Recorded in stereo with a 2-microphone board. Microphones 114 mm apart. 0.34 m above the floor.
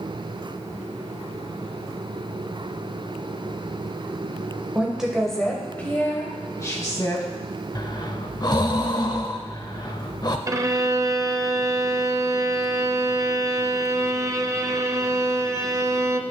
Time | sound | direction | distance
4.8 | a woman speaking | 10° right (ahead or behind) | 1.1 m
7.8 | breathing | 35° left (ahead or behind) | 0.6 m
10.5 | a violin | 30° right (ahead or behind) | 0.5 m